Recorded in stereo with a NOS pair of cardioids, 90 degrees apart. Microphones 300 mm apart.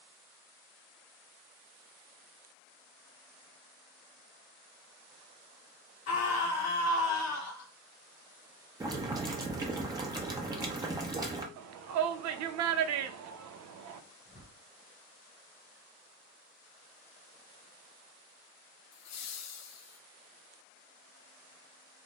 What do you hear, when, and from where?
6.1 s a scream: 60° left, 0.8 m
8.8 s boiling: 15° right, 0.7 m
11.6 s a shout: 65° right, 0.5 m
14.2 s a whoosh: 30° left, 0.9 m
18.9 s laughter: 65° left, 0.6 m